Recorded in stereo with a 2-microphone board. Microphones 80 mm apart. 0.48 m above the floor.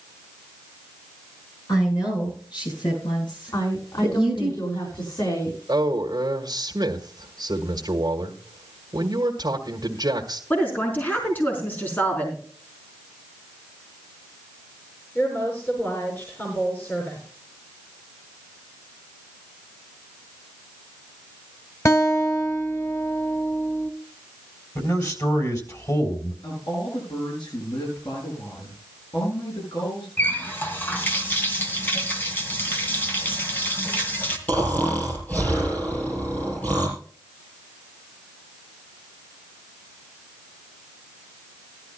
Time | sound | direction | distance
1.7 | a woman speaking | 60° left (ahead or behind) | 9.5 m
3.5 | a woman speaking | 65° left (ahead or behind) | 5 m
5.7 | a man speaking | 60° right (ahead or behind) | 1.6 m
10.5 | a woman speaking | 20° left (ahead or behind) | 4.5 m
15.2 | a woman speaking | 25° left (ahead or behind) | 6 m
21.9 | a guitar | 40° left (ahead or behind) | 2.0 m
24.8 | a man speaking | 50° left (ahead or behind) | 3.5 m
26.4 | a woman speaking | 80° left | 7.5 m
30.2 | a running tap | 25° left (ahead or behind) | 3 m
34.5 | snoring | 20° left (ahead or behind) | 7.5 m